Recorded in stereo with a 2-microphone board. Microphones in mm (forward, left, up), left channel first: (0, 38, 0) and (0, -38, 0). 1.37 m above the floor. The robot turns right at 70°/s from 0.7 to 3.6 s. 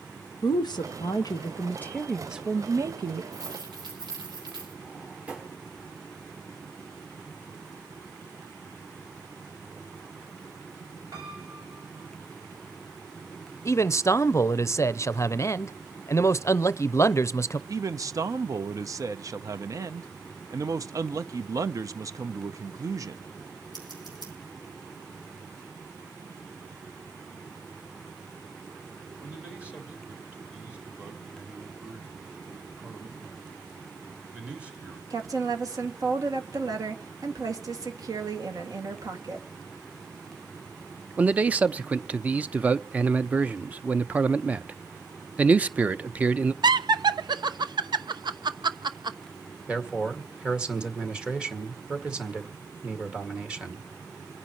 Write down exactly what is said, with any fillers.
Who supplied you with the materials for making it? Even Stamboul, it is said, shall have an end, and the most unlucky blunders must come... Even Stamboul, it is said, shall have an end, and the most unlucky blunders must come to a conclusion. Captain Levison folded up the letter and placed it securely in an inner pocket. On the day subsequent to these devout animadversions, when the Parliament met, a new spirit appeared in the... Therefore, Harrison's administration represented Negro domination.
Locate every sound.
0.4 s a woman speaking: 80° left, 1.2 m; by 3.2 s 105° right, 1.2 m
3.3 s keys jangling: 60° right (ahead or behind), 8.5 m; by 4.7 s 80° right, 8.5 m
4.8 s a drawer: 20° right (ahead or behind), 3 m
11.1 s a piano: 55° right (ahead or behind), 6.5 m
13.7 s a man speaking: 40° left (ahead or behind), 0.6 m
17.7 s a man speaking: 50° right (ahead or behind), 0.7 m
23.7 s scissors: 75° right (ahead or behind), 5 m
29.2 s a man speaking: 15° right (ahead or behind), 4 m
35.1 s a woman speaking: 55° right (ahead or behind), 2.5 m
41.2 s a man speaking: 20° right (ahead or behind), 0.7 m
46.6 s laughter: 80° right, 1.0 m
49.7 s a man speaking: 15° right (ahead or behind), 2 m